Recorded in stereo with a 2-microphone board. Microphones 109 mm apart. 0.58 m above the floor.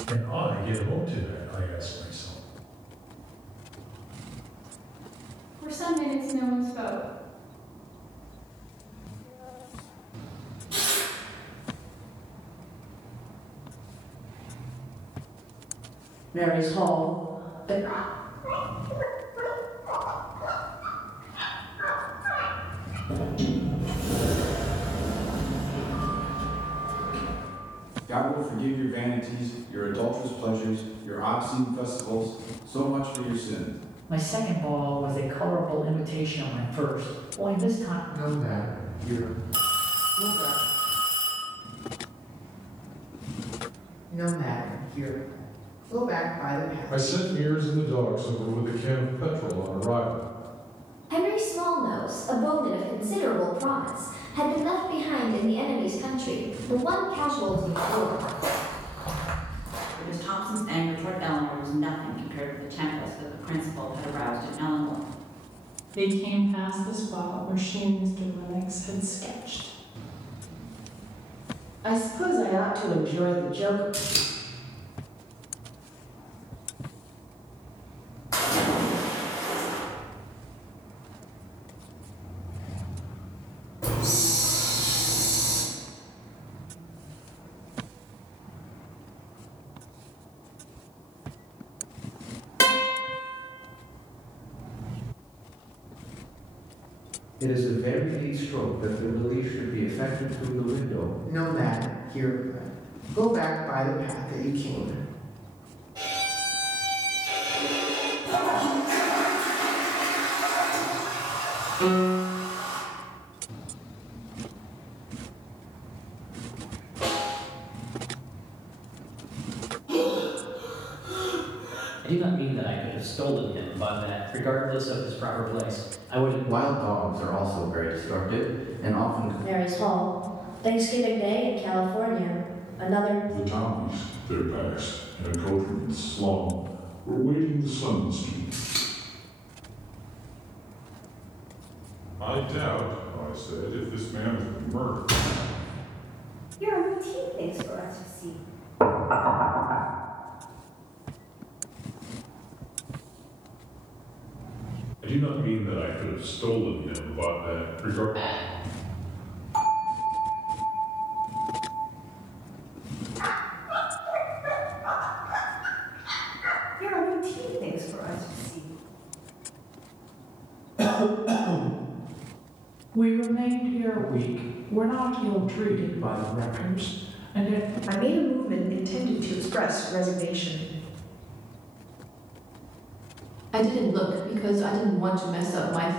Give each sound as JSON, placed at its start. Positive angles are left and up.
{"t": 0.1, "sound": "a man speaking", "side_deg": -45, "distance_m": 1.6}
{"t": 5.6, "sound": "a woman speaking", "side_deg": -20, "distance_m": 0.8}
{"t": 10.7, "sound": "tearing paper", "side_deg": -55, "distance_m": 0.8}
{"t": 16.3, "sound": "a woman speaking", "side_deg": 15, "distance_m": 0.8}
{"t": 17.8, "sound": "a squeak", "side_deg": 20, "distance_m": 0.5}
{"t": 23.1, "sound": "a sliding door", "side_deg": 45, "distance_m": 1.6}
{"t": 28.1, "sound": "a man speaking", "side_deg": 45, "distance_m": 1.3}
{"t": 34.1, "sound": "a man speaking", "side_deg": -35, "distance_m": 1.0}
{"t": 38.1, "sound": "a man speaking", "side_deg": -20, "distance_m": 1.6}
{"t": 39.5, "sound": "a phone ringing", "side_deg": -50, "distance_m": 0.6}
{"t": 44.1, "sound": "a man speaking", "side_deg": 20, "distance_m": 1.6}
{"t": 46.9, "sound": "a man speaking", "side_deg": 20, "distance_m": 0.8}
{"t": 51.1, "sound": "a woman speaking", "side_deg": -45, "distance_m": 0.9}
{"t": 57.5, "sound": "footsteps", "side_deg": 45, "distance_m": 0.9}
{"t": 60.0, "sound": "a woman speaking", "side_deg": -20, "distance_m": 0.9}
{"t": 66.0, "sound": "a woman speaking", "side_deg": -25, "distance_m": 0.9}
{"t": 71.8, "sound": "a woman speaking", "side_deg": -45, "distance_m": 1.0}
{"t": 73.9, "sound": "scissors", "side_deg": 65, "distance_m": 0.6}
{"t": 78.3, "sound": "a splash", "side_deg": 30, "distance_m": 0.8}
{"t": 83.8, "sound": "a hiss", "side_deg": 30, "distance_m": 0.8}
{"t": 92.6, "sound": "a guitar", "side_deg": 25, "distance_m": 1.0}
{"t": 97.4, "sound": "a man speaking", "side_deg": 35, "distance_m": 0.7}
{"t": 101.2, "sound": "a man speaking", "side_deg": 15, "distance_m": 0.6}
{"t": 106.0, "sound": "a violin", "side_deg": -40, "distance_m": 0.7}
{"t": 108.2, "sound": "a toilet flushing", "side_deg": 45, "distance_m": 1.3}
{"t": 111.8, "sound": "a piano", "side_deg": 50, "distance_m": 1.5}
{"t": 117.0, "sound": "a snare drum", "side_deg": 5, "distance_m": 0.6}
{"t": 119.9, "sound": "breathing", "side_deg": 45, "distance_m": 1.2}
{"t": 122.0, "sound": "a man speaking", "side_deg": -25, "distance_m": 0.6}
{"t": 126.5, "sound": "a man speaking", "side_deg": -55, "distance_m": 1.1}
{"t": 129.4, "sound": "a woman speaking", "side_deg": 45, "distance_m": 1.2}
{"t": 133.2, "sound": "a man speaking", "side_deg": 45, "distance_m": 1.6}
{"t": 138.5, "sound": "scissors", "side_deg": 10, "distance_m": 0.8}
{"t": 142.2, "sound": "a man speaking", "side_deg": -35, "distance_m": 0.7}
{"t": 145.1, "sound": "a gunshot", "side_deg": 45, "distance_m": 1.8}
{"t": 146.6, "sound": "a woman speaking", "side_deg": -20, "distance_m": 1.1}
{"t": 148.8, "sound": "knocking", "side_deg": -50, "distance_m": 0.8}
{"t": 155.0, "sound": "a man speaking", "side_deg": 30, "distance_m": 1.6}
{"t": 158.2, "sound": "breathing", "side_deg": -25, "distance_m": 1.0}
{"t": 159.5, "sound": "a bell", "side_deg": 70, "distance_m": 1.2}
{"t": 163.2, "sound": "a squeak", "side_deg": 0, "distance_m": 0.8}
{"t": 166.8, "sound": "a woman speaking", "side_deg": 15, "distance_m": 0.9}
{"t": 170.8, "sound": "a cough", "side_deg": 15, "distance_m": 1.0}
{"t": 172.9, "sound": "a woman speaking", "side_deg": 20, "distance_m": 1.2}
{"t": 177.9, "sound": "a woman speaking", "side_deg": 20, "distance_m": 0.6}
{"t": 183.5, "sound": "a woman speaking", "side_deg": -5, "distance_m": 0.7}